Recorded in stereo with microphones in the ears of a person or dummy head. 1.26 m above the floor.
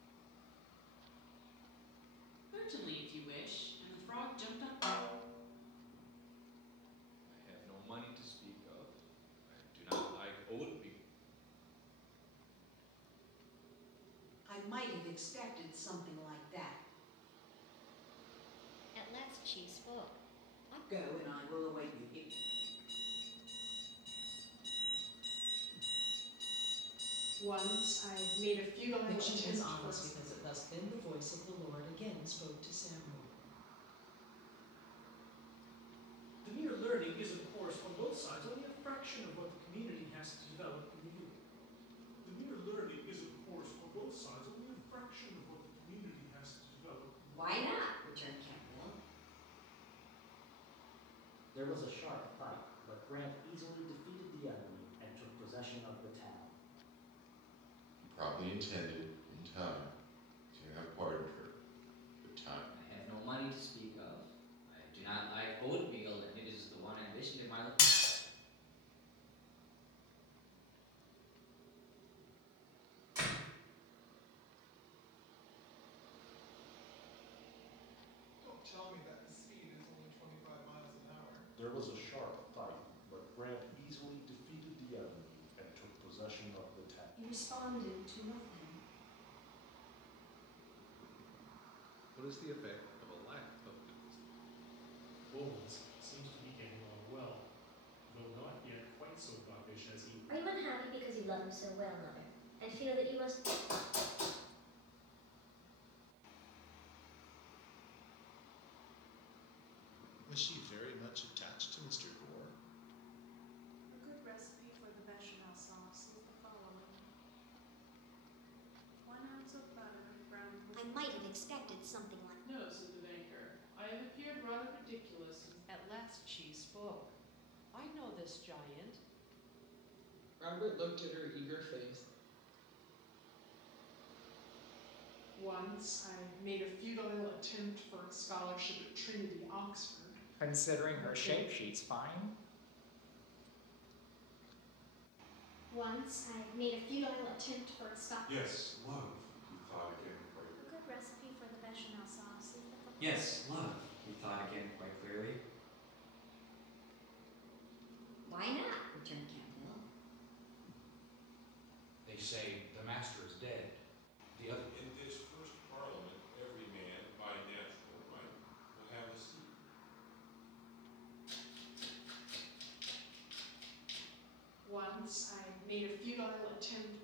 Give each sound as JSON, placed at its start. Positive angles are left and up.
{"t": 2.5, "sound": "a woman speaking", "side_deg": 55, "distance_m": 1.0}
{"t": 4.8, "sound": "a snare drum", "side_deg": 20, "distance_m": 0.6}
{"t": 7.3, "sound": "a man speaking", "side_deg": -10, "distance_m": 0.7}
{"t": 9.9, "sound": "a pop", "side_deg": 40, "distance_m": 1.4}
{"t": 14.4, "sound": "a woman speaking", "side_deg": 5, "distance_m": 1.8}
{"t": 18.9, "sound": "a woman speaking", "side_deg": 35, "distance_m": 0.5}
{"t": 20.9, "sound": "a man speaking", "side_deg": 0, "distance_m": 1.1}
{"t": 22.3, "sound": "an alarm clock", "side_deg": -25, "distance_m": 1.2}
{"t": 27.4, "sound": "a woman speaking", "side_deg": -10, "distance_m": 1.9}
{"t": 29.1, "sound": "a woman speaking", "side_deg": 45, "distance_m": 0.6}
{"t": 30.7, "sound": "a woman speaking", "side_deg": 10, "distance_m": 1.1}
{"t": 36.4, "sound": "a man speaking", "side_deg": 5, "distance_m": 1.9}
{"t": 42.2, "sound": "a man speaking", "side_deg": 30, "distance_m": 1.3}
{"t": 47.3, "sound": "a woman speaking", "side_deg": -25, "distance_m": 2.0}
{"t": 51.5, "sound": "a man speaking", "side_deg": 25, "distance_m": 1.9}
{"t": 58.0, "sound": "a man speaking", "side_deg": -30, "distance_m": 1.1}
{"t": 62.7, "sound": "a man speaking", "side_deg": 25, "distance_m": 1.9}
{"t": 67.8, "sound": "dishes clattering", "side_deg": 50, "distance_m": 0.6}
{"t": 73.2, "sound": "a door slam", "side_deg": -20, "distance_m": 1.9}
{"t": 78.4, "sound": "a woman speaking", "side_deg": -25, "distance_m": 2.0}
{"t": 81.6, "sound": "a man speaking", "side_deg": 30, "distance_m": 1.1}
{"t": 87.2, "sound": "a woman speaking", "side_deg": 0, "distance_m": 2.0}
{"t": 92.2, "sound": "a man speaking", "side_deg": -5, "distance_m": 0.5}
{"t": 95.3, "sound": "a man speaking", "side_deg": 10, "distance_m": 1.6}
{"t": 100.3, "sound": "a woman speaking", "side_deg": -65, "distance_m": 0.9}
{"t": 103.4, "sound": "running footsteps", "side_deg": 35, "distance_m": 1.4}
{"t": 110.3, "sound": "a man speaking", "side_deg": 35, "distance_m": 0.5}
{"t": 113.9, "sound": "a woman speaking", "side_deg": -45, "distance_m": 0.7}
{"t": 120.7, "sound": "a woman speaking", "side_deg": -75, "distance_m": 0.6}
{"t": 122.5, "sound": "a woman speaking", "side_deg": -5, "distance_m": 1.4}
{"t": 125.7, "sound": "a woman speaking", "side_deg": 0, "distance_m": 0.7}
{"t": 130.4, "sound": "a woman speaking", "side_deg": -25, "distance_m": 1.0}
{"t": 135.4, "sound": "a woman speaking", "side_deg": -20, "distance_m": 1.4}
{"t": 140.4, "sound": "a man speaking", "side_deg": 65, "distance_m": 0.6}
{"t": 145.7, "sound": "a woman speaking", "side_deg": 25, "distance_m": 1.8}
{"t": 148.3, "sound": "a man speaking", "side_deg": -25, "distance_m": 1.7}
{"t": 150.6, "sound": "a woman speaking", "side_deg": -5, "distance_m": 0.8}
{"t": 153.0, "sound": "a man speaking", "side_deg": -40, "distance_m": 1.4}
{"t": 158.2, "sound": "a woman speaking", "side_deg": -40, "distance_m": 0.5}
{"t": 162.1, "sound": "a man speaking", "side_deg": -30, "distance_m": 1.1}
{"t": 164.7, "sound": "a man speaking", "side_deg": 40, "distance_m": 1.3}
{"t": 171.3, "sound": "crumpling", "side_deg": 50, "distance_m": 1.4}
{"t": 174.7, "sound": "a woman speaking", "side_deg": -25, "distance_m": 1.8}